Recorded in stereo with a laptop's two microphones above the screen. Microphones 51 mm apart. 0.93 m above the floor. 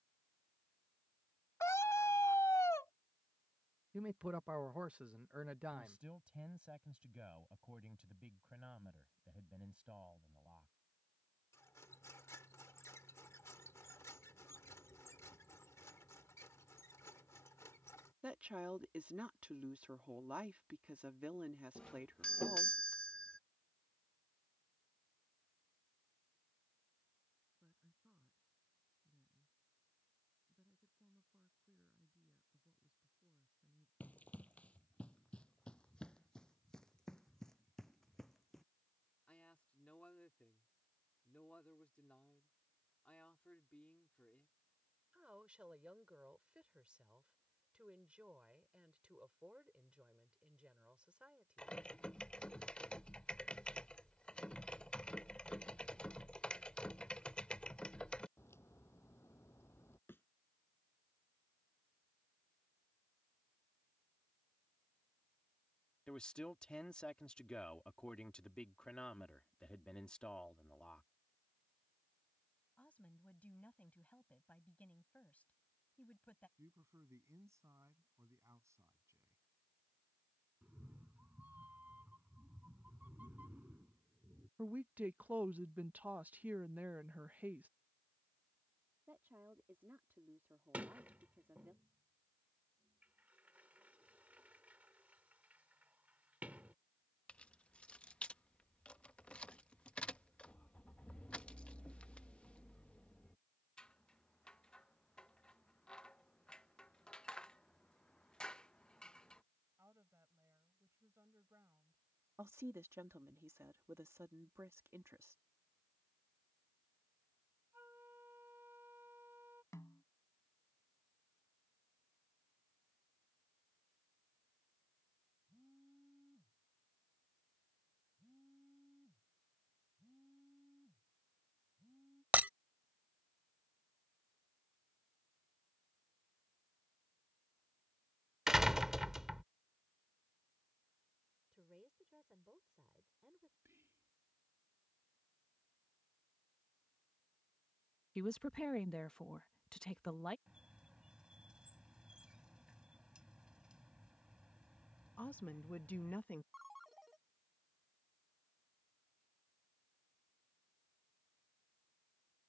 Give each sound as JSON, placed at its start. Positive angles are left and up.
{"t": 1.6, "sound": "a scream", "side_deg": 75}
{"t": 3.9, "sound": "a man speaking", "side_deg": -25}
{"t": 5.7, "sound": "a man speaking", "side_deg": -25}
{"t": 11.5, "sound": "cutlery clinking", "side_deg": 70}
{"t": 18.2, "sound": "a woman speaking", "side_deg": -30}
{"t": 21.8, "sound": "a doorbell", "side_deg": 20}
{"t": 27.6, "sound": "a woman speaking", "side_deg": -20}
{"t": 34.0, "sound": "running footsteps", "side_deg": 35}
{"t": 39.3, "sound": "a man speaking", "side_deg": 25}
{"t": 45.1, "sound": "a woman speaking", "side_deg": -25}
{"t": 51.6, "sound": "typing on a keyboard", "side_deg": 20}
{"t": 58.4, "sound": "a crack", "side_deg": 65}
{"t": 60.1, "sound": "a thud", "side_deg": 50}
{"t": 66.1, "sound": "a man speaking", "side_deg": 20}
{"t": 72.8, "sound": "a woman speaking", "side_deg": 30}
{"t": 76.6, "sound": "a man speaking", "side_deg": -80}
{"t": 80.6, "sound": "a cat meowing", "side_deg": -35}
{"t": 84.6, "sound": "a woman speaking", "side_deg": -35}
{"t": 89.1, "sound": "a woman speaking", "side_deg": -50}
{"t": 90.7, "sound": "a sliding door", "side_deg": -30}
{"t": 97.3, "sound": "keys jangling", "side_deg": 25}
{"t": 103.8, "sound": "scissors", "side_deg": 15}
{"t": 109.8, "sound": "a woman speaking", "side_deg": -65}
{"t": 112.4, "sound": "a woman speaking", "side_deg": -65}
{"t": 117.7, "sound": "a flute", "side_deg": -50}
{"t": 119.7, "sound": "a snare drum", "side_deg": 80}
{"t": 125.5, "sound": "a phone buzzing", "side_deg": -10}
{"t": 132.3, "sound": "breaking glass", "side_deg": -35}
{"t": 138.5, "sound": "a door slam", "side_deg": -10}
{"t": 141.5, "sound": "a woman speaking", "side_deg": -15}
{"t": 143.7, "sound": "whispering", "side_deg": -70}
{"t": 148.2, "sound": "a woman speaking", "side_deg": 15}
{"t": 150.5, "sound": "a squeak", "side_deg": -15}
{"t": 155.2, "sound": "a woman speaking", "side_deg": 35}
{"t": 156.5, "sound": "a ringtone", "side_deg": 0}